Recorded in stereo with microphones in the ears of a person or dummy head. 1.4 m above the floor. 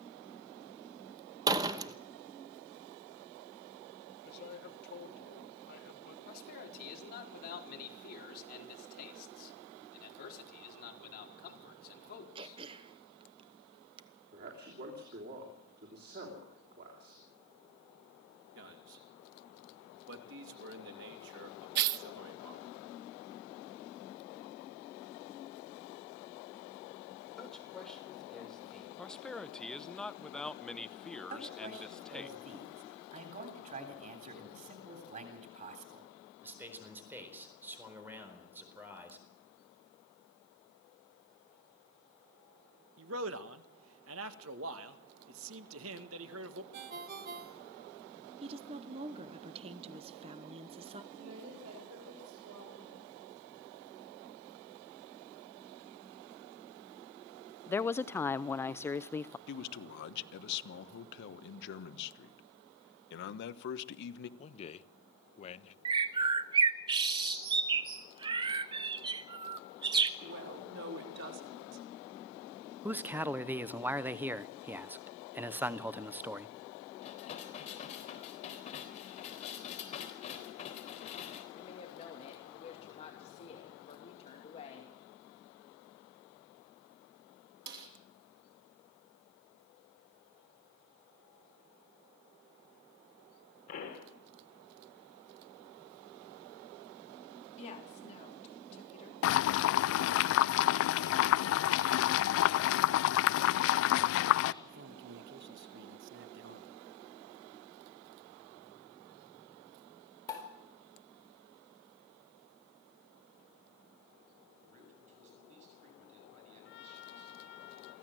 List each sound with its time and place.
1.5 s a door slam: 20° right (ahead or behind), 0.9 m
4.2 s a man speaking: 60° left (ahead or behind), 3.5 m
6.2 s a man speaking: 55° left (ahead or behind), 4.5 m
12.3 s throat clearing: 30° right (ahead or behind), 0.9 m
14.3 s a man speaking: 55° right (ahead or behind), 3 m
18.6 s a man speaking: 70° right (ahead or behind), 3 m
21.8 s tearing paper: 55° right (ahead or behind), 0.7 m
27.4 s a man speaking: 5° left (ahead or behind), 6 m
29.0 s a man speaking: centre (ahead or behind), 0.7 m
31.3 s a man speaking: 45° right (ahead or behind), 3.5 m
36.4 s a man speaking: 10° right (ahead or behind), 4 m
43.0 s a man speaking: 80° right, 1.6 m
46.7 s a ringtone: 55° right (ahead or behind), 1.3 m
48.4 s a woman speaking: 30° right (ahead or behind), 0.7 m
51.1 s a woman speaking: 85° right, 6 m
57.7 s a woman speaking: 10° left (ahead or behind), 0.5 m
59.5 s a man speaking: 70° left (ahead or behind), 1.1 m
64.4 s a man speaking: 40° left (ahead or behind), 0.9 m
65.8 s a bird: 25° right (ahead or behind), 0.7 m
70.2 s a woman speaking: 70° right (ahead or behind), 3.5 m
72.8 s a man speaking: 10° right (ahead or behind), 0.6 m
77.0 s dishes clattering: 40° left (ahead or behind), 4 m
81.5 s a woman speaking: 35° left (ahead or behind), 2.5 m
87.7 s a snare drum: 65° right (ahead or behind), 3 m
93.7 s a pop: 50° left (ahead or behind), 5 m
97.6 s a woman speaking: 40° left (ahead or behind), 3 m
99.2 s boiling: 70° left (ahead or behind), 0.6 m
104.6 s a man speaking: 65° right (ahead or behind), 1.2 m
110.3 s a pop: 20° left (ahead or behind), 5 m
114.6 s a man speaking: 40° right (ahead or behind), 8.5 m
116.6 s a trumpet: 65° left (ahead or behind), 7.5 m